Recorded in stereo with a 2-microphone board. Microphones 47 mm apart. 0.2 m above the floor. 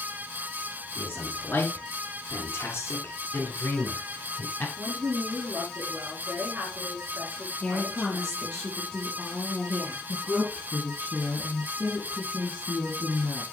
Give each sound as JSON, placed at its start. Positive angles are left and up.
{"t": 0.9, "sound": "a man speaking", "side_deg": 40, "distance_m": 3.0}
{"t": 4.8, "sound": "a woman speaking", "side_deg": -45, "distance_m": 3.0}
{"t": 7.6, "sound": "a woman speaking", "side_deg": 15, "distance_m": 5.5}
{"t": 10.1, "sound": "a woman speaking", "side_deg": 40, "distance_m": 4.5}